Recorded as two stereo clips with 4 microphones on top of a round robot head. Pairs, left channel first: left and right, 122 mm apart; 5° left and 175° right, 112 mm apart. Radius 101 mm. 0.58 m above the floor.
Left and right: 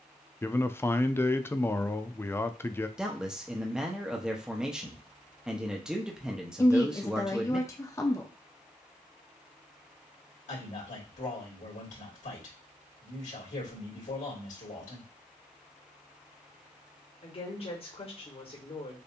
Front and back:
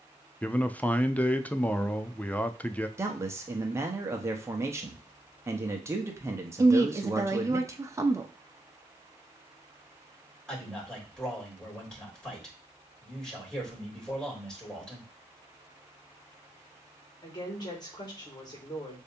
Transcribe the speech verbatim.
Given a fine day tomorrow, we ought to get doubtless in the manner of their formation, and in a due dependence of Indeed, those who Isabella, are to admit. You are too humble. I do not like brawling where one cannot fight. You shall hear from me before long, Mister Walton. Again, Jed's question was ignored.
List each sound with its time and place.
0.4 s a man speaking: 60° left, 0.6 m
3.0 s a man speaking: 165° right, 1.0 m
6.6 s a woman speaking: 140° left, 0.7 m
10.5 s a man speaking: 90° left, 3 m
17.2 s a woman speaking: 55° left, 2 m